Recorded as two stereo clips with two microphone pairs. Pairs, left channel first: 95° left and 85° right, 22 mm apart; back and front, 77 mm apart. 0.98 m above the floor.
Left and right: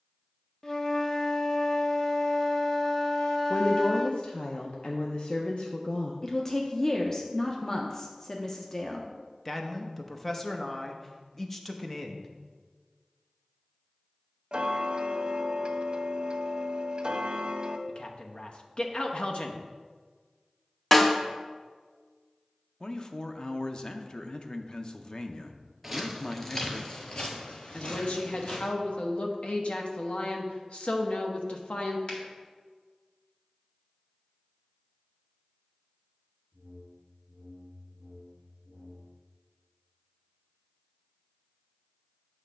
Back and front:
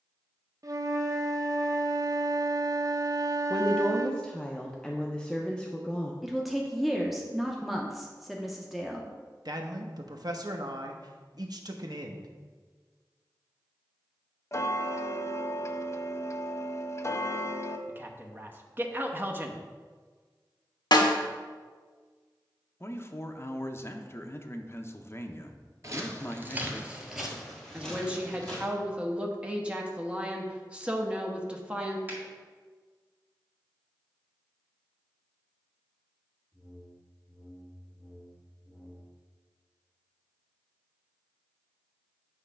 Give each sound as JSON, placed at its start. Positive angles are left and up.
{"t": 0.6, "sound": "a flute", "azimuth_deg": 40, "distance_m": 0.6}
{"t": 3.5, "sound": "a woman speaking", "azimuth_deg": 105, "distance_m": 0.6}
{"t": 6.2, "sound": "a woman speaking", "azimuth_deg": 90, "distance_m": 0.7}
{"t": 9.4, "sound": "a man speaking", "azimuth_deg": 25, "distance_m": 0.8}
{"t": 14.5, "sound": "ticking", "azimuth_deg": -130, "distance_m": 0.5}
{"t": 17.9, "sound": "a man speaking", "azimuth_deg": 60, "distance_m": 0.8}
{"t": 20.9, "sound": "a snare drum", "azimuth_deg": 170, "distance_m": 0.8}
{"t": 22.8, "sound": "a man speaking", "azimuth_deg": 135, "distance_m": 0.6}
{"t": 25.8, "sound": "footsteps", "azimuth_deg": 5, "distance_m": 1.2}
{"t": 27.7, "sound": "a woman speaking", "azimuth_deg": 75, "distance_m": 1.0}
{"t": 32.1, "sound": "a finger snap", "azimuth_deg": 65, "distance_m": 1.9}
{"t": 36.5, "sound": "a whoosh", "azimuth_deg": 100, "distance_m": 1.8}